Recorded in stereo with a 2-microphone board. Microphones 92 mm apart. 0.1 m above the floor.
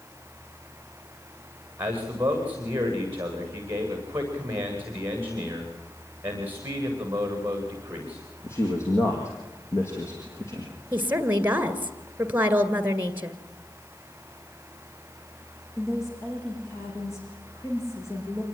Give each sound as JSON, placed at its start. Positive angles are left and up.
{"t": 1.8, "sound": "a man speaking", "side_deg": -20, "distance_m": 9.0}
{"t": 8.4, "sound": "a man speaking", "side_deg": 30, "distance_m": 4.0}
{"t": 10.9, "sound": "a woman speaking", "side_deg": -20, "distance_m": 2.0}
{"t": 15.8, "sound": "a woman speaking", "side_deg": 35, "distance_m": 7.0}